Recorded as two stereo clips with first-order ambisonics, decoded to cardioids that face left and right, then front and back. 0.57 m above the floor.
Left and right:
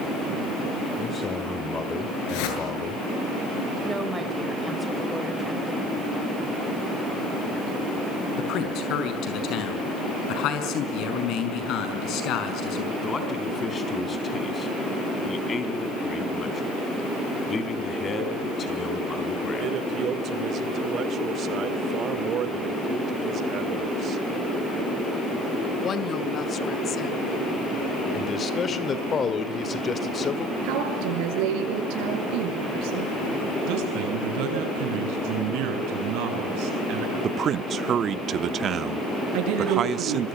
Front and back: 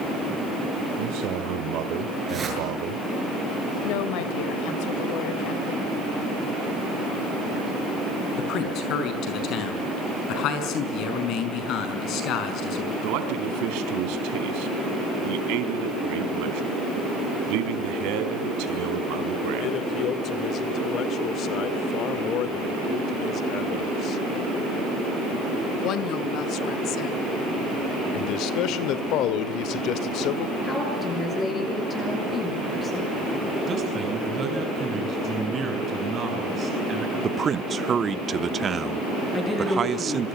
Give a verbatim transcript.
You saw her mother and father? No, my dear, answered the lawyer gently. The prince hurried to the town, but Hyacinthia remained behind, disguised as a woman. Selecting a fish to his taste, he ate it at great pleasure, leaving the head and tail on the ground. It appealed to his intellectual side far more than it did to his avarice. One young muskrat said. In the discussion that followed, he suggested several. How often has Lady Oldtown been in person? Just then, Lieutenant Canoes drew nearer to the Nautilus, and the prince hurried to the town, but Hyacinthia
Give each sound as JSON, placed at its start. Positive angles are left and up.
{"t": 1.0, "sound": "a man speaking", "azimuth_deg": 155, "distance_m": 1.8}
{"t": 2.3, "sound": "a whoosh", "azimuth_deg": 105, "distance_m": 8.0}
{"t": 3.8, "sound": "a woman speaking", "azimuth_deg": -5, "distance_m": 3.0}
{"t": 8.4, "sound": "a man speaking", "azimuth_deg": 45, "distance_m": 5.0}
{"t": 13.0, "sound": "a man speaking", "azimuth_deg": 160, "distance_m": 4.0}
{"t": 19.6, "sound": "a man speaking", "azimuth_deg": -40, "distance_m": 1.9}
{"t": 25.8, "sound": "a woman speaking", "azimuth_deg": 35, "distance_m": 1.1}
{"t": 28.1, "sound": "a man speaking", "azimuth_deg": 25, "distance_m": 2.0}
{"t": 30.6, "sound": "a woman speaking", "azimuth_deg": -70, "distance_m": 9.0}
{"t": 33.7, "sound": "a man speaking", "azimuth_deg": -115, "distance_m": 8.0}
{"t": 37.2, "sound": "a man speaking", "azimuth_deg": -125, "distance_m": 0.7}
{"t": 39.3, "sound": "a woman speaking", "azimuth_deg": -85, "distance_m": 8.5}